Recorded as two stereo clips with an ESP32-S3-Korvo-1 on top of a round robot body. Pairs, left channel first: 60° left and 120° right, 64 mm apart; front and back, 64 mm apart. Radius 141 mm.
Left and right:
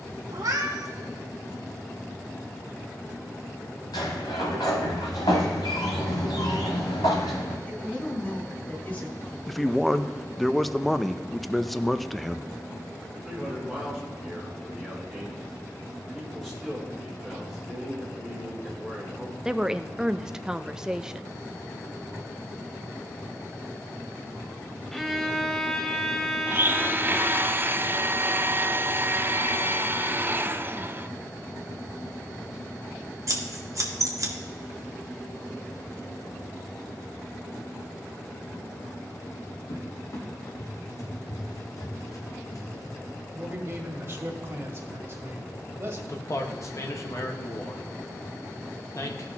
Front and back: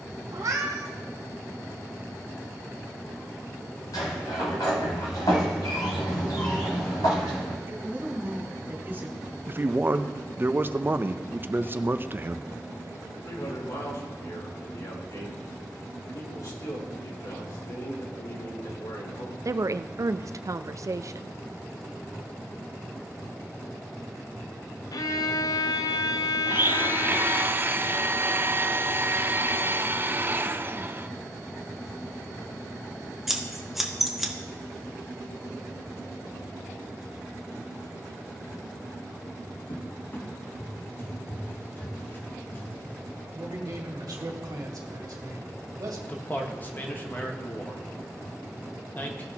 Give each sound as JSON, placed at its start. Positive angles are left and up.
{"t": 0.3, "sound": "a cat meowing", "azimuth_deg": -145, "distance_m": 1.0}
{"t": 3.9, "sound": "a sliding door", "azimuth_deg": 35, "distance_m": 0.7}
{"t": 7.7, "sound": "a woman speaking", "azimuth_deg": 125, "distance_m": 2.5}
{"t": 9.5, "sound": "a man speaking", "azimuth_deg": 150, "distance_m": 0.6}
{"t": 13.2, "sound": "a man speaking", "azimuth_deg": -25, "distance_m": 3.5}
{"t": 19.4, "sound": "a woman speaking", "azimuth_deg": 160, "distance_m": 0.6}
{"t": 24.9, "sound": "a violin", "azimuth_deg": -25, "distance_m": 0.6}
{"t": 26.5, "sound": "a blender", "azimuth_deg": -150, "distance_m": 0.6}
{"t": 33.3, "sound": "scissors", "azimuth_deg": -95, "distance_m": 1.6}
{"t": 39.7, "sound": "a cupboard door", "azimuth_deg": 55, "distance_m": 2.0}
{"t": 43.3, "sound": "a man speaking", "azimuth_deg": -170, "distance_m": 2.0}
{"t": 46.1, "sound": "a man speaking", "azimuth_deg": 55, "distance_m": 1.3}